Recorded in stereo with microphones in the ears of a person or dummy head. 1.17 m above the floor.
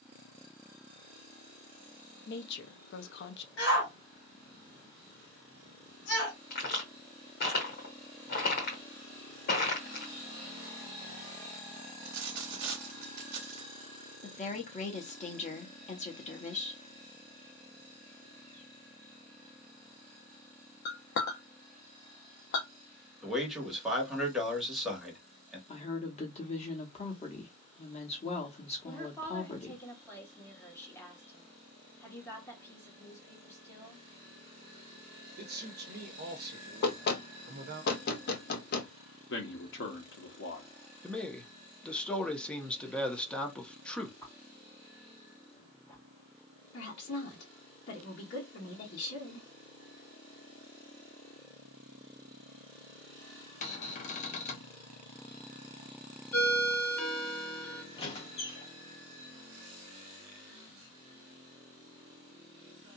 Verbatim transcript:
Nature grows conscious. The very greatest danger, answered the dervish. The wager was five hundred dollars a side. And I heard of the division of property, immense wealth and squalid poverty. When her father had taken a place near her, she asked him, "Have you got that piece of newspaper still?" "It suits me also. I'm without." Then he returned to the fly. To me, the story seems to bear the stamp of truth. Perhaps not, but it will be good for me that he should.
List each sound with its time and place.
2.3 s a woman speaking: 70° left (ahead or behind), 0.7 m
3.6 s a shout: 70° left (ahead or behind), 1.8 m
6.5 s a crack: 30° left (ahead or behind), 1.1 m
12.1 s a dropped coin: 60° right (ahead or behind), 1.0 m
14.2 s a woman speaking: 30° left (ahead or behind), 0.7 m
20.9 s a clink: 40° left (ahead or behind), 0.6 m
23.2 s a man speaking: 10° left (ahead or behind), 1.3 m
25.7 s a woman speaking: 25° left (ahead or behind), 0.8 m
28.9 s a woman speaking: 20° left (ahead or behind), 1.3 m
35.4 s a man speaking: 50° right (ahead or behind), 0.6 m
36.8 s knocking: 75° left (ahead or behind), 0.9 m
39.3 s a man speaking: 55° left (ahead or behind), 0.8 m
41.0 s a man speaking: 10° left (ahead or behind), 0.6 m
44.2 s a whoosh: 20° left (ahead or behind), 1.2 m
46.7 s a woman speaking: 70° left (ahead or behind), 1.3 m
53.6 s a cupboard door: 50° left (ahead or behind), 0.7 m
56.3 s a ringtone: 20° left (ahead or behind), 1.9 m
58.0 s a squeak: 15° left (ahead or behind), 0.6 m